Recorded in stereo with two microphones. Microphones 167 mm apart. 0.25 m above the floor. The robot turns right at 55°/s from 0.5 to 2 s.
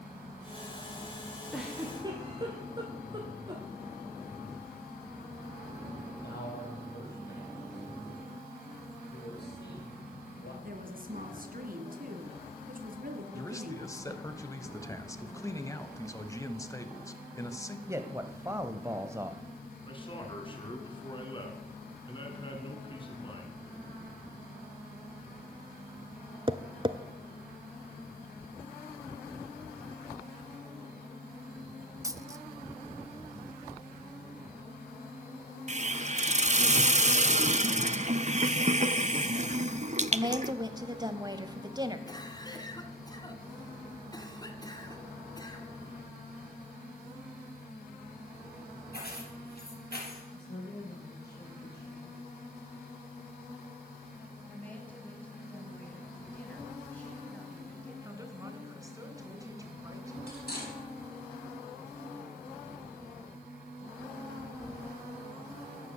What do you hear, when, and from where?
1.5 s a giggle: centre (ahead or behind), 4 m; by 3.6 s 25° right (ahead or behind), 4 m
6.2 s a man speaking: 80° left, 7 m
10.6 s a woman speaking: 60° right (ahead or behind), 2 m
13.3 s a man speaking: 20° left (ahead or behind), 1.2 m
17.9 s a man speaking: 15° right (ahead or behind), 0.9 m
19.9 s a man speaking: 30° left (ahead or behind), 3 m
26.5 s tapping: 30° right (ahead or behind), 0.7 m
32.0 s a dropped coin: 20° right (ahead or behind), 0.5 m
35.7 s a hiss: 45° right (ahead or behind), 0.6 m
40.1 s a woman speaking: 25° right (ahead or behind), 1.2 m
42.1 s a cough: 25° left (ahead or behind), 2.5 m
48.9 s keys jangling: 70° left (ahead or behind), 5 m
50.3 s a woman speaking: 65° left (ahead or behind), 8.5 m
54.5 s a woman speaking: 10° left (ahead or behind), 4.5 m
58.0 s a woman speaking: 20° right (ahead or behind), 3 m
60.3 s cutlery clinking: 75° left (ahead or behind), 5.5 m